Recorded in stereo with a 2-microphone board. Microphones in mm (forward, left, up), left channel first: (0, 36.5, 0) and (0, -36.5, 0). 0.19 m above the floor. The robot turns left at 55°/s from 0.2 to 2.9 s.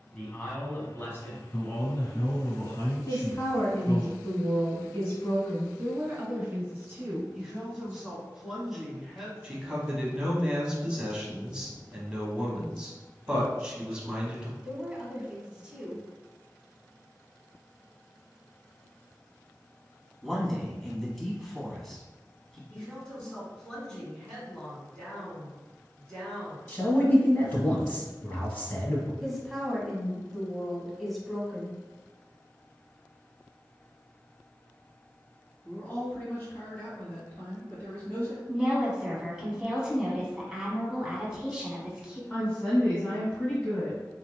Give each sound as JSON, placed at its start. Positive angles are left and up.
{"t": 0.1, "sound": "a man speaking", "azimuth_deg": 155, "distance_m": 1.3}
{"t": 1.5, "sound": "a man speaking", "azimuth_deg": 155, "distance_m": 1.7}
{"t": 3.1, "sound": "a woman speaking", "side_deg": 35, "distance_m": 1.3}
{"t": 5.8, "sound": "a woman speaking", "side_deg": -25, "distance_m": 2.0}
{"t": 7.3, "sound": "a woman speaking", "side_deg": -5, "distance_m": 1.2}
{"t": 9.4, "sound": "a man speaking", "side_deg": -15, "distance_m": 1.0}
{"t": 14.6, "sound": "a woman speaking", "side_deg": -15, "distance_m": 1.0}
{"t": 20.2, "sound": "a man speaking", "side_deg": 0, "distance_m": 1.2}
{"t": 22.7, "sound": "a woman speaking", "side_deg": 10, "distance_m": 1.7}
{"t": 26.7, "sound": "a man speaking", "side_deg": 20, "distance_m": 1.0}
{"t": 29.2, "sound": "a woman speaking", "side_deg": 0, "distance_m": 1.0}
{"t": 35.6, "sound": "a man speaking", "side_deg": 25, "distance_m": 1.6}
{"t": 38.5, "sound": "a woman speaking", "side_deg": -10, "distance_m": 1.2}
{"t": 42.3, "sound": "a woman speaking", "side_deg": 15, "distance_m": 1.5}